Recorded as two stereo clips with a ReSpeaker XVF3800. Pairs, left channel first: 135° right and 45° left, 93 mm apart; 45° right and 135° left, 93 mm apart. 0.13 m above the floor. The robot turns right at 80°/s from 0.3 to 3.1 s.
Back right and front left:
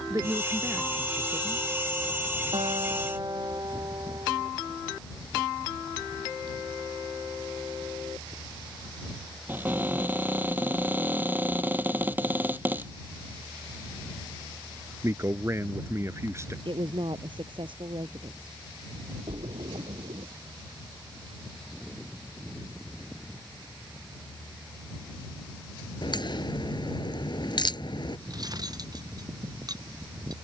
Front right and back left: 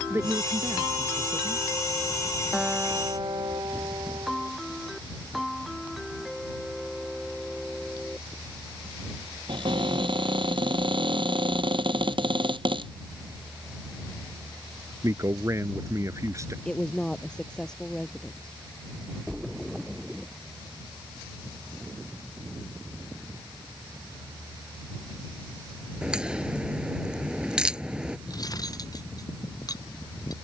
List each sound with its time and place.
0.1 s a woman speaking: 80° left; by 1.7 s 170° right
2.5 s a guitar: 45° left; by 4.5 s 90° left
9.5 s a cupboard door: 115° left
15.0 s a man speaking: 95° left
16.6 s a woman speaking: 35° left
19.3 s a splash: 45° left
26.0 s a crack: 145° right
28.3 s cutlery clinking: straight ahead